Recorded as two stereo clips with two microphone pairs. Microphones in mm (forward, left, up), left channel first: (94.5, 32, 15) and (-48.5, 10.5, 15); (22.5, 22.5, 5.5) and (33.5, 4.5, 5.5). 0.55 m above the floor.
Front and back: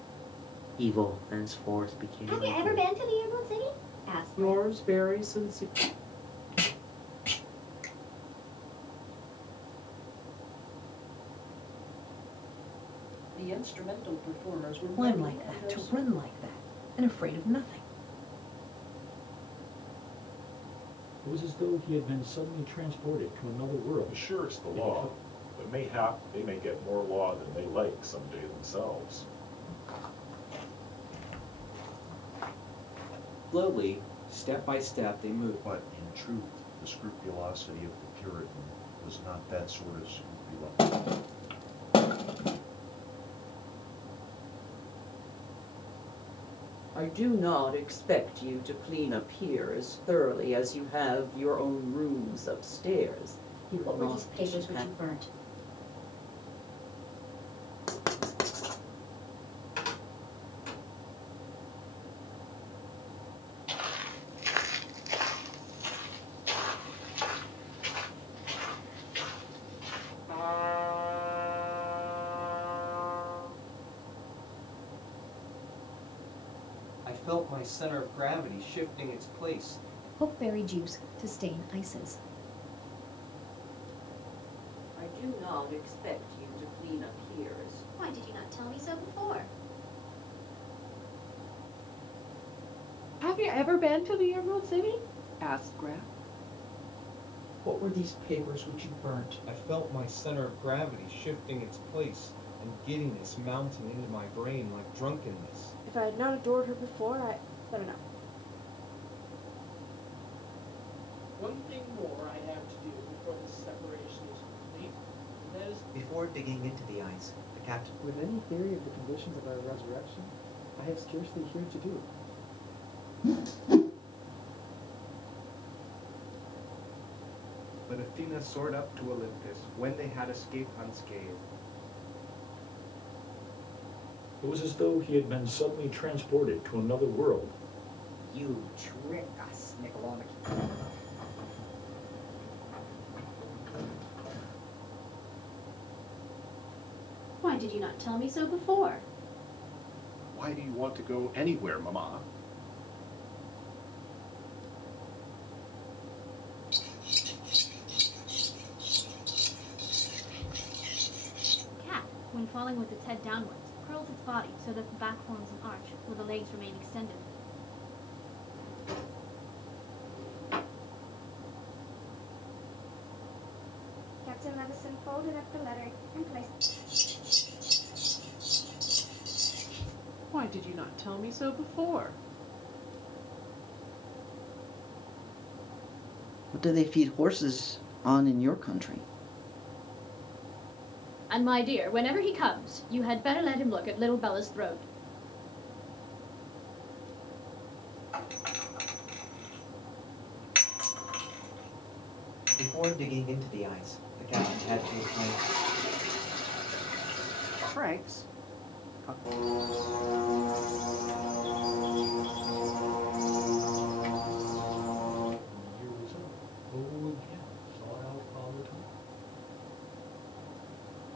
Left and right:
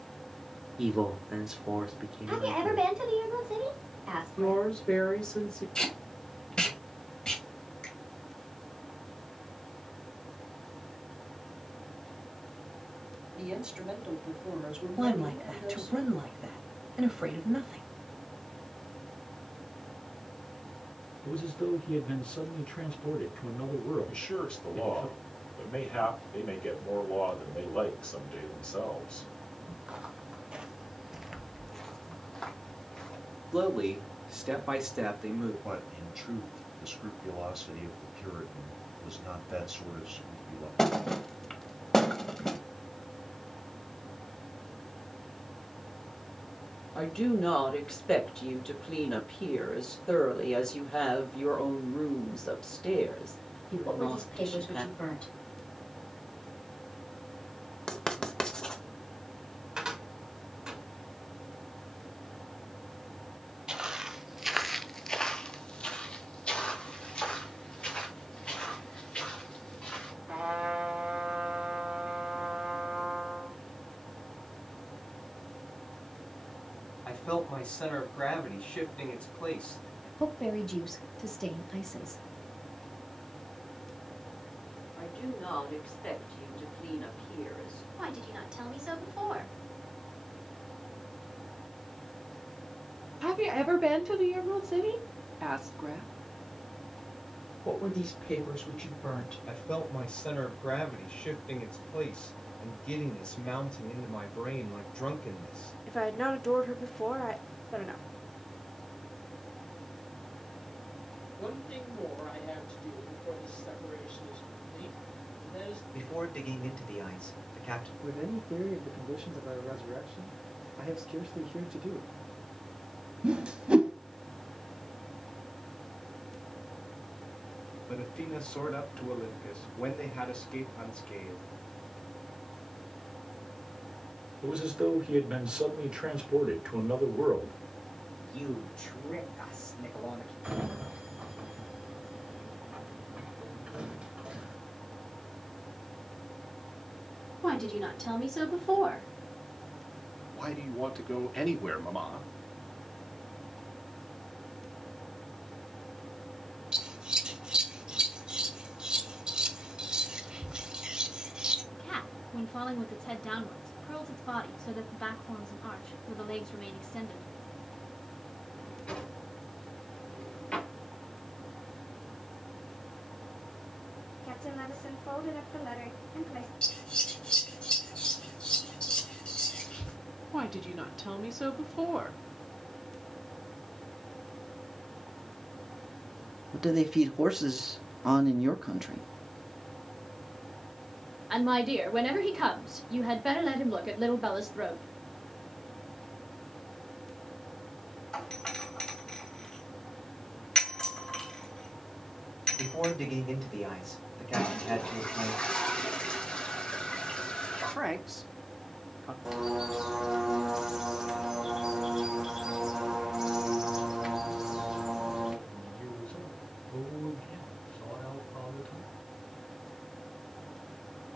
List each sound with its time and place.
0.8 s a man speaking: 80° right, 0.8 m
2.3 s a woman speaking: 15° right, 3 m
4.4 s a woman speaking: 100° left, 2.0 m
5.8 s tape being pulled: 85° left, 1.6 m
7.8 s a finger snap: 125° left, 2 m
13.3 s a woman speaking: 65° right, 1.5 m
15.0 s a woman speaking: 95° right, 1.0 m
21.2 s a man speaking: 140° left, 3 m
24.1 s a man speaking: 110° left, 3 m
29.6 s footsteps: 55° right, 1.6 m; by 33.4 s 90° left, 2.5 m
33.5 s a man speaking: straight ahead, 1.2 m
35.6 s a man speaking: 105° right, 0.9 m
40.8 s a thud: 55° left, 0.6 m
47.0 s a woman speaking: 75° left, 1.8 m
53.9 s a woman speaking: 125° left, 2 m
57.9 s writing: 75° left, 0.8 m
59.8 s a cupboard door: straight ahead, 1.7 m
63.7 s footsteps: 90° right, 0.9 m; by 70.1 s 105° left, 3.5 m
70.3 s a trumpet: 35° right, 2 m
77.0 s a man speaking: 135° left, 3 m
80.2 s a woman speaking: 95° left, 0.9 m
85.0 s a woman speaking: 110° left, 3.5 m
88.0 s a woman speaking: 5° right, 3 m
93.2 s a woman speaking: 50° right, 0.6 m
97.7 s a woman speaking: 150° left, 1.2 m
99.5 s a man speaking: 145° left, 3 m
105.9 s a woman speaking: 175° right, 0.7 m
111.4 s a woman speaking: 110° left, 2.5 m
115.9 s a man speaking: 125° left, 1.6 m
118.0 s a man speaking: 10° right, 0.8 m
123.2 s a whoosh: 45° right, 0.6 m
127.9 s a man speaking: 115° left, 1.7 m
134.4 s a man speaking: 25° right, 2 m
138.2 s a man speaking: 110° left, 1.3 m
140.4 s a sliding door: 55° right, 1.3 m
147.4 s a woman speaking: 80° left, 1.6 m
150.3 s a man speaking: 125° left, 0.8 m
156.7 s scissors: 90° right, 0.7 m
161.7 s a woman speaking: 85° left, 1.2 m
168.6 s a drawer: 120° left, 3 m
174.2 s a woman speaking: 120° left, 1.0 m
176.6 s scissors: 140° left, 2.0 m
180.3 s a woman speaking: 115° right, 0.7 m
186.5 s a man speaking: 65° right, 0.6 m
191.3 s a woman speaking: 90° right, 1.0 m
198.1 s a doorbell: 120° left, 1.7 m
202.6 s a man speaking: 50° left, 1.8 m
204.3 s a toilet flushing: 140° left, 2 m
207.8 s a man speaking: 125° right, 0.6 m
209.2 s a bird: 10° left, 1.5 m
215.5 s a man speaking: 135° left, 3.5 m